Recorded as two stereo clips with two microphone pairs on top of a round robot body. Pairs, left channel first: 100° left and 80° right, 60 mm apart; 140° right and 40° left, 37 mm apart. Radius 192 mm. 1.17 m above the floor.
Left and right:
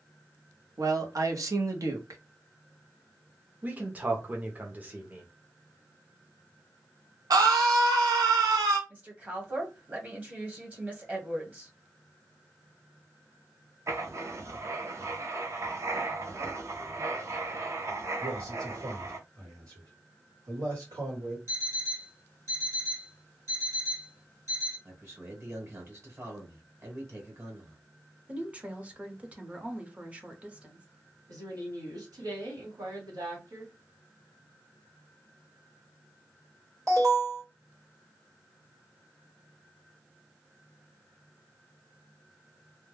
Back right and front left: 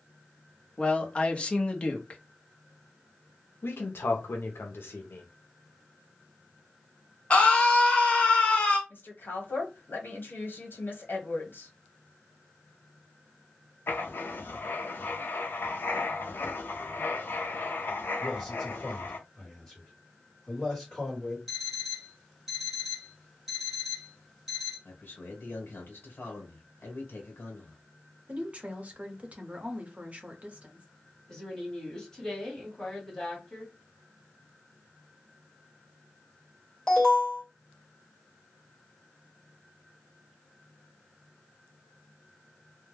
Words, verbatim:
Well, I have seen the Duke. We can talk when you come to see me. Mister Calthorpe, let me introduce you to Miss Edwards. Yes, it's a fight, I answered. Unless Conway... I persuade the young Countess to follow me, and we take a gondola. The new trail skirted the timber only for a short distance. Is there any news today? Inquired the doctor.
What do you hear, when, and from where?
0.8 s a man speaking: 80° right, 0.8 m
3.6 s a man speaking: 145° right, 0.6 m
7.3 s a scream: 85° right, 0.7 m
8.9 s a woman speaking: 140° right, 1.2 m
13.9 s writing: 115° right, 0.6 m
18.2 s a man speaking: 70° right, 1.3 m
21.5 s an alarm clock: 45° right, 1.1 m
24.9 s a man speaking: 125° right, 1.3 m
28.3 s a woman speaking: 10° right, 0.9 m
31.3 s a woman speaking: 65° right, 1.4 m
36.9 s an alarm: 75° right, 1.7 m